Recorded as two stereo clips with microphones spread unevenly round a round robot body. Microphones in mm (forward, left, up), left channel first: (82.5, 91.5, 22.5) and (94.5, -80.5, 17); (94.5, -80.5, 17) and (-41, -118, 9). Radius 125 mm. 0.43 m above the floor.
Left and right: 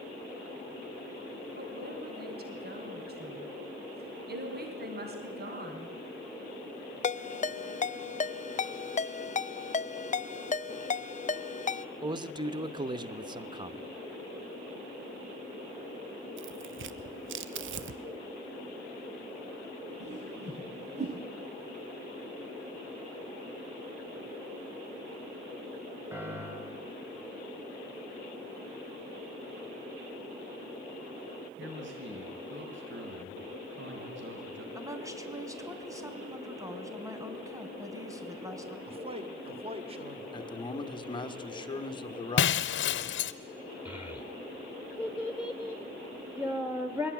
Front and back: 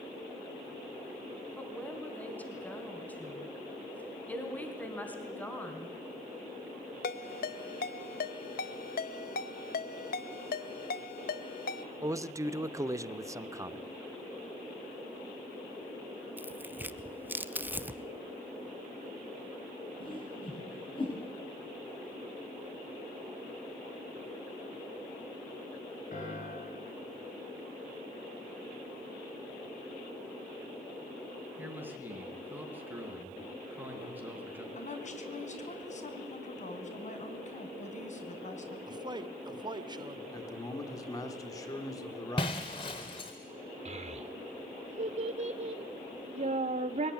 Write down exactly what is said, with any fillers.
But where were they to go to? In a week they must be gone. Or was it due to a collision with some comet? Here was he, Philip Sterling, calling himself a gentleman. I managed to raise twenty-seven hundred dollars on my own account by the use of it last night. A flight, a flight, Sean. At the moment, his master assures us of the rapid. The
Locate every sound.
1.6 s a woman speaking: 65° right, 3.5 m
7.0 s a ringtone: 45° left, 0.7 m
12.0 s a man speaking: 125° right, 0.8 m
16.4 s tearing paper: 85° right, 1.0 m
20.0 s a whoosh: 35° right, 6.5 m
26.1 s a piano: 10° right, 5 m
31.6 s a man speaking: 90° right, 5.5 m
34.8 s a woman speaking: 15° right, 4 m
38.9 s a man speaking: 125° right, 1.5 m
40.3 s a man speaking: 60° left, 1.5 m
42.4 s breaking glass: 85° left, 1.0 m
43.9 s a child speaking: 160° right, 1.2 m